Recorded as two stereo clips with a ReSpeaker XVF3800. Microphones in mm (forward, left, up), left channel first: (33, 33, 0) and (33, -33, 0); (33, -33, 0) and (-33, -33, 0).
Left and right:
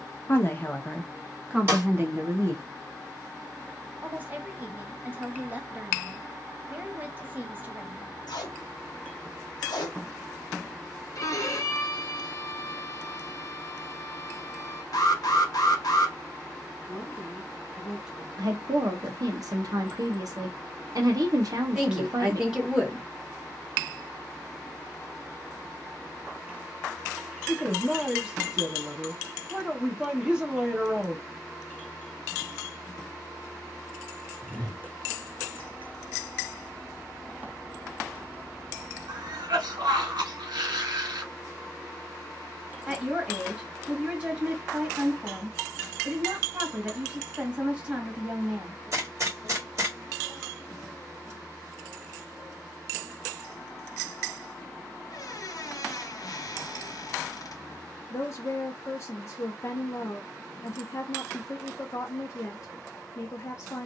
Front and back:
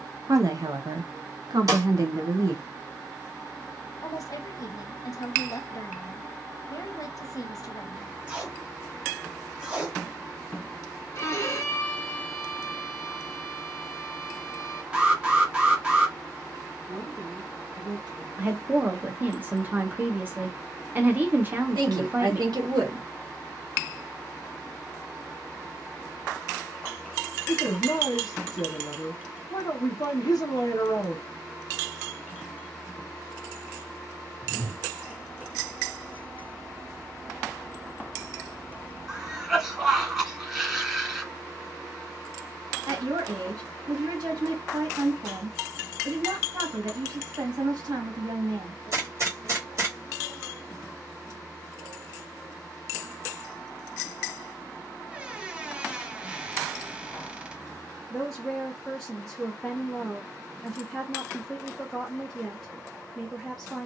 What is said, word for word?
Palay, however, comprehending the relief. Almost every evening until he left Birmingham, Mary went to see Mister Redmond. One day, I had quarreled with him some time previously, and had even challenged Thank him you. to fight I me. think it would. Speaking of knives, said another, why don't we find his and lying around? At your age, with your judgment quite unformed, it is not proper that you should spend so much time with a young man. Those rare persons who have been in love, and who have not completely forgotten it yet, may perhaps find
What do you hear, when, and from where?
0.3 s a woman speaking: 140° left, 0.8 m; by 2.6 s 135° right, 1.1 m
1.7 s a snare drum: 150° right, 1.7 m
4.0 s a woman speaking: 30° right, 0.9 m
8.3 s tape being pulled: 105° left, 0.8 m
11.2 s a violin: 45° left, 0.7 m
14.9 s an alarm: 105° left, 0.9 m
16.9 s a woman speaking: 170° right, 1.9 m
18.4 s a woman speaking: 115° right, 0.9 m
21.8 s a woman speaking: 165° right, 1.4 m
27.5 s a woman speaking: 15° right, 1.1 m
34.4 s a whoosh: 75° right, 1.0 m
39.1 s a cough: 100° right, 1.7 m
42.9 s a woman speaking: 160° right, 2 m
48.9 s a gunshot: 135° right, 1.7 m
55.1 s a squeak: 110° left, 0.5 m
58.1 s a woman speaking: 80° left, 0.6 m